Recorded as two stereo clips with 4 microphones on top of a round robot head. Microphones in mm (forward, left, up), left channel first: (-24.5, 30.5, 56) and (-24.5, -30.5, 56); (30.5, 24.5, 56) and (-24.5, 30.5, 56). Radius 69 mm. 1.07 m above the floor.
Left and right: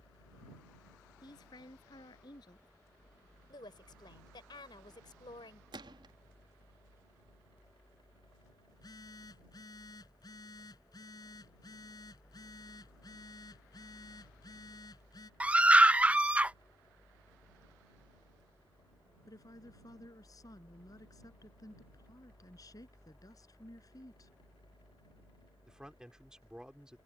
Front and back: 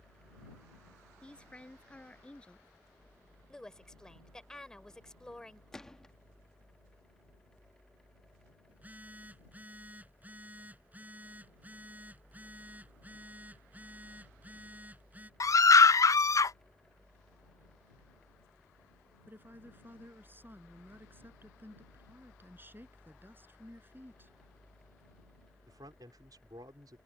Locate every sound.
1.2 s a woman speaking: 65° left
3.5 s a woman speaking: 75° left
5.7 s a gunshot: 90° right
8.7 s a phone buzzing: 110° left
15.4 s a scream: 20° right
19.3 s a woman speaking: 120° left
25.7 s a man speaking: 170° right